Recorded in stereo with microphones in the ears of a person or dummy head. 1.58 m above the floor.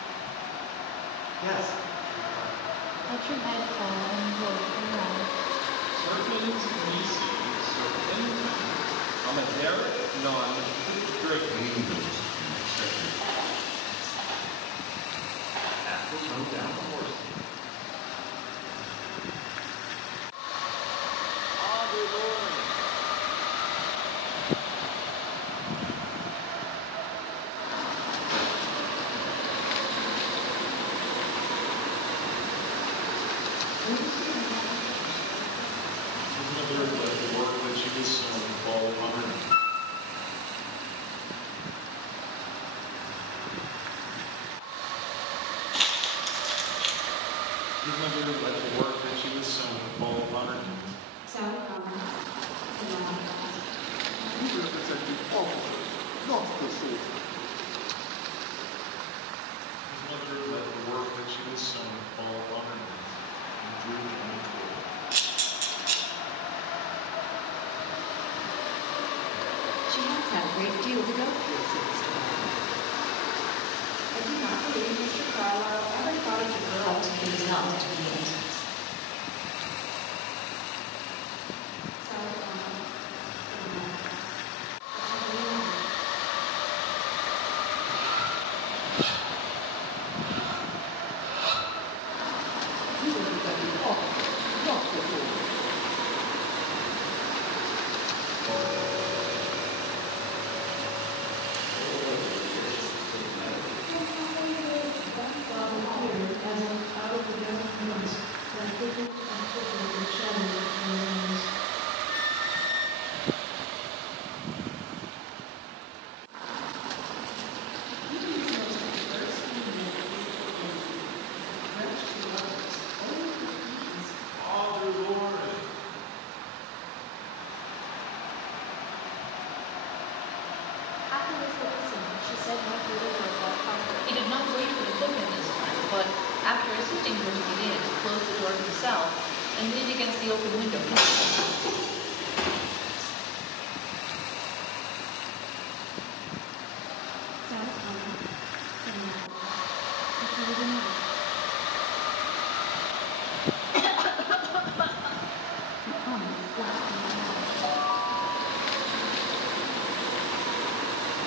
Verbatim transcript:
Yes. 他去拍早安或突然 Terpenes species are independent on the hairy, non-food-grade windows After mowed down the horse. Another like work that she was sewing fall underneath. His mother let the work that she was sewing fall underneath. Ciao, promise. Goodbye, promise. We represented officers, not the soldiers. His mother let the work that she was sewing fall underneath and drew down the cord. She has had a great deal to go through, said Mister Butler. I do not believe Mister Carlyle ever thought of the girl to be exalted yet. Sour promise, said Madame Frost. I'll tell you all. We represented officers, not the soldiers. While appeared as if out of the gathering dusk that thickened and quivered with shadows before his eyes. Even his most thirsty metaphysical enemy will grudge to others only what he is. Father Lauren. After this little scene, she said no further word about Carlyle. He did not wait for the footman this time, but, after assisting her to get in, closed the door himself and leaned against the open window. Ciao, promise, said Madame Frost. I'll tell you all. He promised, lapsing into reality.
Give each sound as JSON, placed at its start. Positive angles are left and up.
{"t": 1.4, "sound": "a man speaking", "side_deg": 85, "distance_m": 1.3}
{"t": 3.1, "sound": "a woman speaking", "side_deg": -10, "distance_m": 1.2}
{"t": 6.0, "sound": "a man speaking", "side_deg": -55, "distance_m": 0.8}
{"t": 11.5, "sound": "a man speaking", "side_deg": 70, "distance_m": 3.5}
{"t": 13.2, "sound": "a dropped coin", "side_deg": -40, "distance_m": 1.4}
{"t": 15.8, "sound": "a man speaking", "side_deg": -5, "distance_m": 2.5}
{"t": 21.5, "sound": "a man speaking", "side_deg": 30, "distance_m": 0.6}
{"t": 28.3, "sound": "a gunshot", "side_deg": 65, "distance_m": 2.5}
{"t": 33.8, "sound": "a woman speaking", "side_deg": 60, "distance_m": 2.5}
{"t": 36.4, "sound": "a man speaking", "side_deg": 75, "distance_m": 2.5}
{"t": 39.5, "sound": "a flute", "side_deg": 55, "distance_m": 2.0}
{"t": 45.7, "sound": "crumpling", "side_deg": 0, "distance_m": 0.7}
{"t": 47.8, "sound": "a man speaking", "side_deg": -55, "distance_m": 1.0}
{"t": 51.3, "sound": "a woman speaking", "side_deg": -85, "distance_m": 1.3}
{"t": 54.4, "sound": "a man speaking", "side_deg": 70, "distance_m": 0.9}
{"t": 59.9, "sound": "a man speaking", "side_deg": 65, "distance_m": 2.0}
{"t": 65.1, "sound": "a camera shutter", "side_deg": -45, "distance_m": 0.7}
{"t": 69.9, "sound": "a woman speaking", "side_deg": 50, "distance_m": 1.0}
{"t": 74.1, "sound": "a woman speaking", "side_deg": -10, "distance_m": 3.0}
{"t": 76.8, "sound": "a woman speaking", "side_deg": 65, "distance_m": 2.5}
{"t": 82.0, "sound": "a woman speaking", "side_deg": 80, "distance_m": 2.5}
{"t": 87.9, "sound": "a zipper", "side_deg": -40, "distance_m": 2.5}
{"t": 93.0, "sound": "a man speaking", "side_deg": 15, "distance_m": 1.4}
{"t": 98.5, "sound": "a piano", "side_deg": -15, "distance_m": 3.5}
{"t": 101.7, "sound": "a man speaking", "side_deg": 80, "distance_m": 2.0}
{"t": 103.8, "sound": "a woman speaking", "side_deg": 70, "distance_m": 1.8}
{"t": 105.5, "sound": "a woman speaking", "side_deg": -25, "distance_m": 2.0}
{"t": 112.1, "sound": "a squeak", "side_deg": 20, "distance_m": 1.4}
{"t": 118.1, "sound": "a woman speaking", "side_deg": -70, "distance_m": 1.3}
{"t": 124.3, "sound": "a man speaking", "side_deg": -70, "distance_m": 1.9}
{"t": 131.1, "sound": "a woman speaking", "side_deg": 20, "distance_m": 1.0}
{"t": 134.1, "sound": "a woman speaking", "side_deg": 5, "distance_m": 1.9}
{"t": 140.9, "sound": "breaking glass", "side_deg": 50, "distance_m": 1.1}
{"t": 147.4, "sound": "a woman speaking", "side_deg": -40, "distance_m": 0.5}
{"t": 153.7, "sound": "a cough", "side_deg": 35, "distance_m": 0.6}
{"t": 155.9, "sound": "a woman speaking", "side_deg": 20, "distance_m": 0.7}
{"t": 157.5, "sound": "a ringtone", "side_deg": 30, "distance_m": 1.7}